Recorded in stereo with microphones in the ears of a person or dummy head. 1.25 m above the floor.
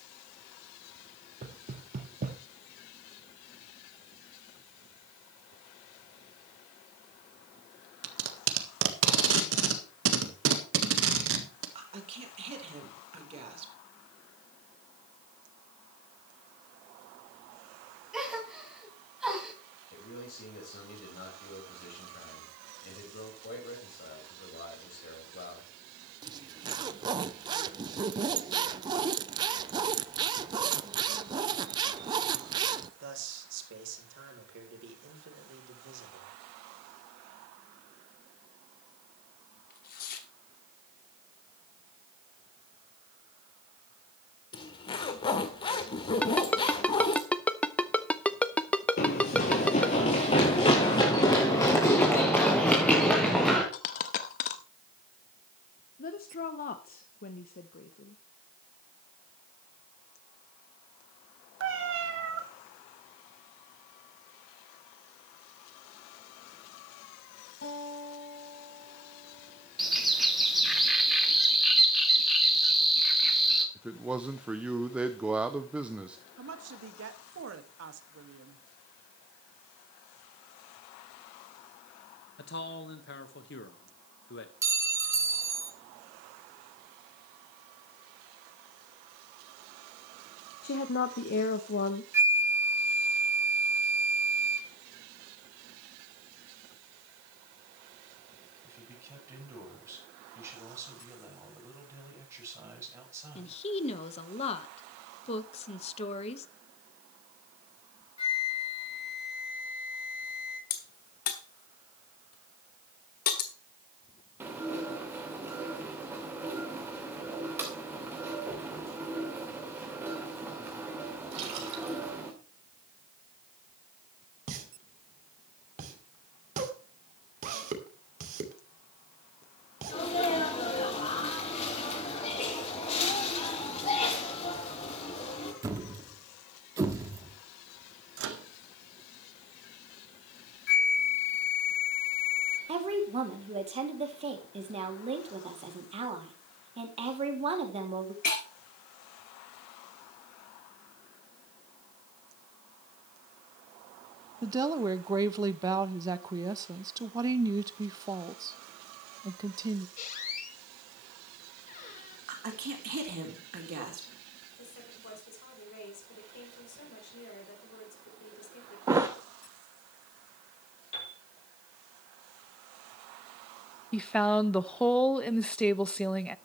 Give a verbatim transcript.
I can't hit him, I guess. It really seemed that Cindy did not feel a position trying, and had grown quite reconciled to the live hysteric Cloud. Thus, space and time appear to be infinitely divisible. Let us draw lots, Wendy said bravely. If it wasn't for you, they'd go out of business. How much did he get for it? Asked William. A tall and powerful hero who had She had not the air of one. If you be kept indoors, you should also be allowed a little daily exercise outside. And he knows a lot. Books and stories. Every woman who attended the fete is now linked with us as an ally, and every one of them will... The Delaware gravely bowed his acquiescence to what he knew to be false, and continued. I can't hit him, I gasped. The second voice was hardly raised, but it came from so much nearer that the words could be distinctly... He found the hole in the stable ceiling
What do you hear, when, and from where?
1.4 s knocking: 45° right (ahead or behind), 1.6 m
8.0 s tape being pulled: 70° right (ahead or behind), 1.5 m
11.8 s a woman speaking: 35° right (ahead or behind), 4 m
18.1 s a gasp: centre (ahead or behind), 3 m
19.9 s a man speaking: 55° left (ahead or behind), 5.5 m
26.2 s a zipper: 25° right (ahead or behind), 0.7 m
33.0 s a man speaking: 70° right (ahead or behind), 3.5 m
39.7 s tearing paper: 55° left (ahead or behind), 2 m
44.5 s a zipper: 30° left (ahead or behind), 1.5 m
46.2 s a ringtone: 5° left (ahead or behind), 0.6 m
49.0 s running footsteps: 55° left (ahead or behind), 3.5 m; by 53.6 s centre (ahead or behind), 5 m
53.7 s a dropped coin: 45° left (ahead or behind), 0.7 m
56.0 s a woman speaking: 50° left (ahead or behind), 0.9 m
61.6 s a cat meowing: 75° right (ahead or behind), 3.5 m
67.6 s a guitar: 65° left (ahead or behind), 4 m
69.8 s a bird: centre (ahead or behind), 2.5 m
73.8 s a man speaking: 5° right (ahead or behind), 0.6 m
76.4 s a woman speaking: 75° right (ahead or behind), 1.9 m
82.4 s a man speaking: 60° left (ahead or behind), 1.6 m
84.6 s a clink: 15° right (ahead or behind), 1.2 m
90.6 s a woman speaking: 60° left (ahead or behind), 0.9 m
92.1 s a flute: 15° right (ahead or behind), 1.1 m
98.6 s a man speaking: 15° right (ahead or behind), 6.5 m
103.3 s a woman speaking: 35° left (ahead or behind), 1.4 m
108.2 s a flute: 30° left (ahead or behind), 3 m
110.7 s a crack: 50° left (ahead or behind), 1.2 m
114.4 s dishes clattering: 15° right (ahead or behind), 2.5 m
121.3 s a splash: 35° right (ahead or behind), 6 m
124.5 s a pop: 45° right (ahead or behind), 2.5 m
129.9 s a sneeze: 35° left (ahead or behind), 4 m
135.6 s a thud: 15° right (ahead or behind), 1.2 m
138.2 s a microwave: 70° right (ahead or behind), 1.8 m
140.7 s a flute: 65° left (ahead or behind), 1.3 m
142.7 s a woman speaking: 35° right (ahead or behind), 2.5 m
148.2 s breaking glass: 50° left (ahead or behind), 6.5 m
154.4 s a woman speaking: 20° right (ahead or behind), 0.7 m
160.0 s a squeak: 45° left (ahead or behind), 2 m
162.3 s a woman speaking: 55° right (ahead or behind), 4 m
164.6 s a woman speaking: 65° left (ahead or behind), 4 m
168.9 s a thud: 10° right (ahead or behind), 0.7 m
170.9 s a piano: 40° left (ahead or behind), 6.5 m
173.9 s a woman speaking: 5° left (ahead or behind), 0.7 m